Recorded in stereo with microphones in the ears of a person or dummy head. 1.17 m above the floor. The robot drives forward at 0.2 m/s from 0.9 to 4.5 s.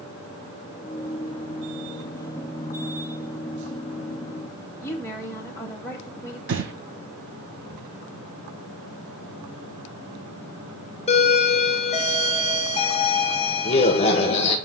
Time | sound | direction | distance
4.8 | a woman speaking | 10° left (ahead or behind) | 1.6 m
6.5 | breathing | 55° right (ahead or behind) | 0.9 m
11.1 | a doorbell | 25° left (ahead or behind) | 1.1 m